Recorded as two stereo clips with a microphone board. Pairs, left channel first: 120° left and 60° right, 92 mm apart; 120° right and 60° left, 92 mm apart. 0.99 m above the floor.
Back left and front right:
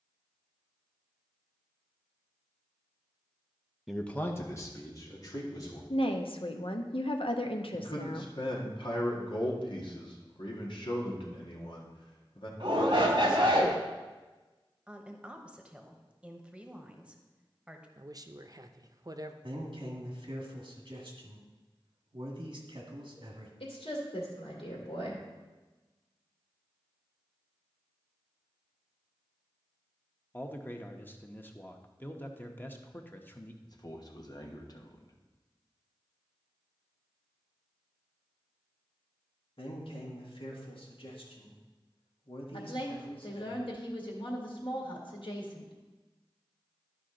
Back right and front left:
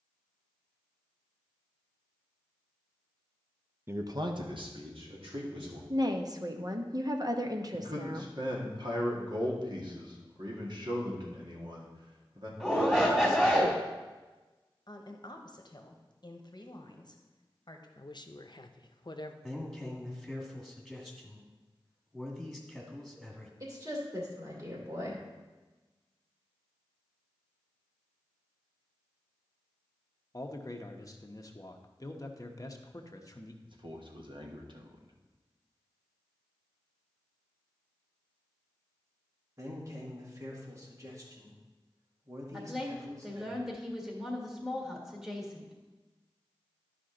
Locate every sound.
3.9 s a man speaking: 25° left, 0.7 m; by 5.8 s 75° left, 3 m
5.9 s a woman speaking: 105° left, 0.8 m
7.7 s a man speaking: 95° left, 1.8 m
12.6 s a shout: 25° right, 2 m
14.9 s a woman speaking: 135° right, 1.0 m
18.0 s a man speaking: 100° right, 0.6 m
19.4 s a man speaking: 30° right, 1.9 m
23.6 s a woman speaking: 110° left, 2.5 m
30.3 s a man speaking: 170° right, 0.8 m
33.6 s a man speaking: 80° left, 1.2 m
39.6 s a man speaking: 110° left, 1.8 m
42.5 s a woman speaking: 145° left, 1.7 m